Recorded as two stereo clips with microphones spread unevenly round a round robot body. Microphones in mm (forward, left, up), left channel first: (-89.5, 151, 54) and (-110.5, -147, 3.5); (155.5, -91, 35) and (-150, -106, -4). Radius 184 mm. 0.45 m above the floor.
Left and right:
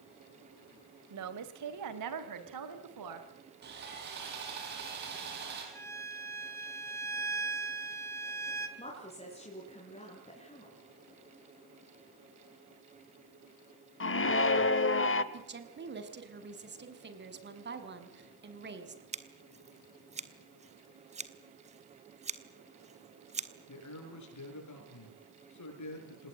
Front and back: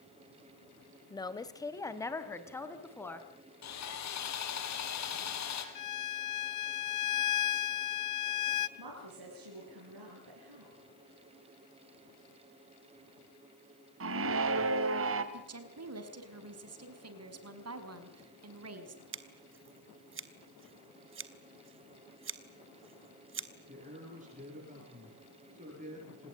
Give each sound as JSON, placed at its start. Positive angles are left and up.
{"t": 1.1, "sound": "a woman speaking", "azimuth_deg": -75, "distance_m": 2.5}
{"t": 3.6, "sound": "sawing", "azimuth_deg": -30, "distance_m": 4.0}
{"t": 5.8, "sound": "a violin", "azimuth_deg": 0, "distance_m": 1.5}
{"t": 8.8, "sound": "a woman speaking", "azimuth_deg": 155, "distance_m": 6.0}
{"t": 14.0, "sound": "a scream", "azimuth_deg": 135, "distance_m": 2.5}
{"t": 15.3, "sound": "a woman speaking", "azimuth_deg": -145, "distance_m": 5.0}
{"t": 19.1, "sound": "scissors", "azimuth_deg": -150, "distance_m": 2.0}
{"t": 23.7, "sound": "a man speaking", "azimuth_deg": 110, "distance_m": 8.5}